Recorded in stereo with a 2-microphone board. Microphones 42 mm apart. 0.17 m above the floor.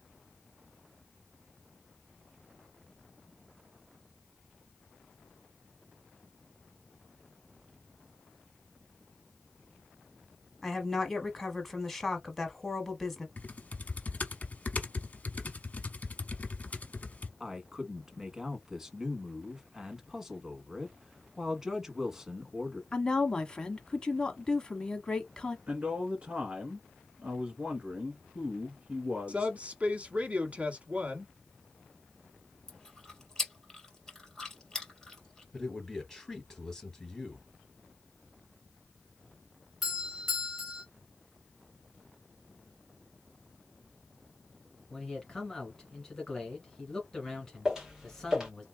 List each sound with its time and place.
10.6 s a woman speaking: 5° left (ahead or behind), 1.0 m
13.4 s typing on a keyboard: 35° left (ahead or behind), 0.8 m
17.4 s a man speaking: 15° right (ahead or behind), 1.4 m
22.9 s a woman speaking: 20° left (ahead or behind), 1.0 m
25.7 s a man speaking: 30° right (ahead or behind), 1.8 m
29.3 s a woman speaking: 35° right (ahead or behind), 1.3 m
32.7 s chewing: 10° left (ahead or behind), 3 m
35.5 s a man speaking: 5° left (ahead or behind), 3 m
39.8 s a doorbell: 10° right (ahead or behind), 2.5 m
44.9 s a man speaking: 15° left (ahead or behind), 1.8 m
47.6 s footsteps: 10° right (ahead or behind), 2.0 m